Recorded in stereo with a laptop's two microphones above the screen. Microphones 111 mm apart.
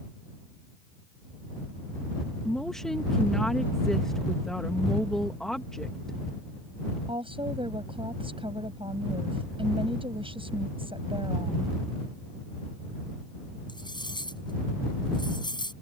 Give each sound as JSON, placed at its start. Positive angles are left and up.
{"t": 2.5, "sound": "a woman speaking", "side_deg": 5}
{"t": 7.1, "sound": "a woman speaking", "side_deg": -55}
{"t": 13.7, "sound": "cutlery clinking", "side_deg": 45}